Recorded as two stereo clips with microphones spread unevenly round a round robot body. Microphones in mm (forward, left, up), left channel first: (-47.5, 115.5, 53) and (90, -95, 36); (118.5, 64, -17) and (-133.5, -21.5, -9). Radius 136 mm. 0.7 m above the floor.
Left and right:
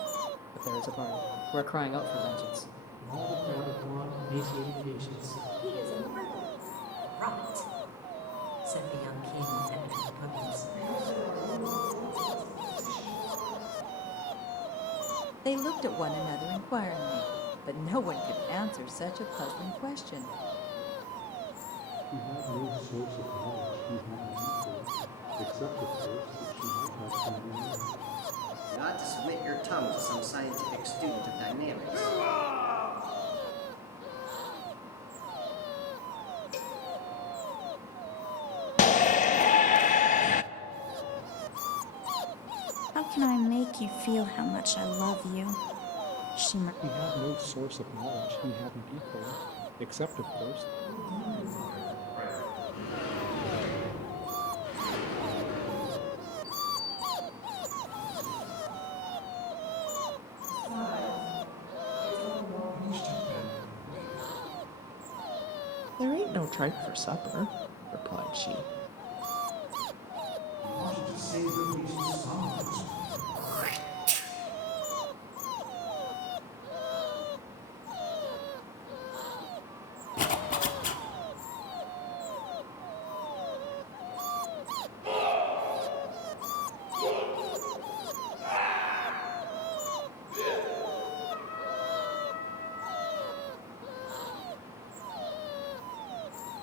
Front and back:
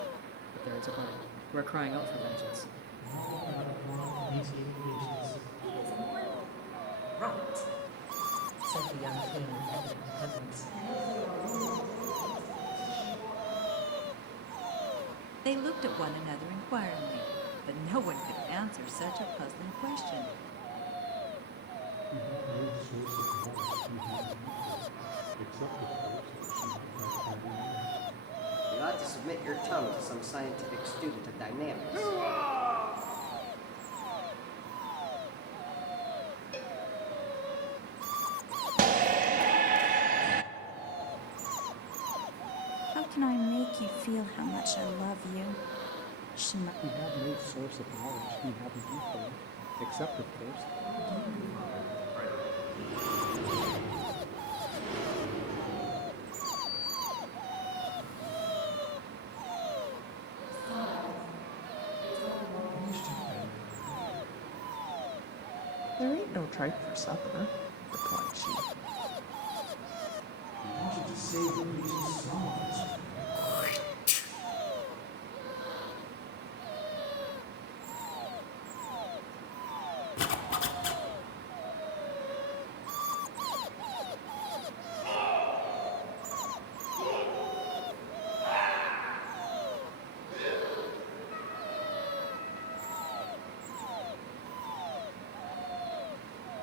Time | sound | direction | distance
0.6 | a man speaking | 170° right | 1.0 m
3.0 | a man speaking | 15° left | 10 m
5.6 | a woman speaking | 145° right | 3 m
7.1 | a woman speaking | 70° right | 2.5 m
10.7 | a man speaking | 65° right | 8 m
15.4 | a woman speaking | 160° right | 0.8 m
22.1 | a man speaking | 160° right | 1.8 m
28.7 | a man speaking | 75° right | 1.8 m
31.9 | a shout | 110° left | 1.9 m
36.5 | a cowbell | 105° left | 1.5 m
38.8 | a shout | 165° left | 0.5 m
43.0 | a woman speaking | 70° left | 0.7 m
46.8 | a man speaking | 80° right | 0.7 m
50.8 | a man speaking | 120° right | 6.5 m
52.5 | a sliding door | 135° left | 7.5 m
56.4 | a sliding door | 35° left | 5 m
60.5 | a woman speaking | 170° right | 9.5 m
62.7 | a man speaking | 40° right | 5 m
66.0 | a woman speaking | 35° right | 0.7 m
70.6 | a woman speaking | 45° right | 6 m
73.3 | throat clearing | 25° right | 1.1 m
80.2 | a zipper | 60° left | 1.5 m
85.0 | a scream | 125° right | 5 m
91.3 | a trumpet | 85° left | 4.5 m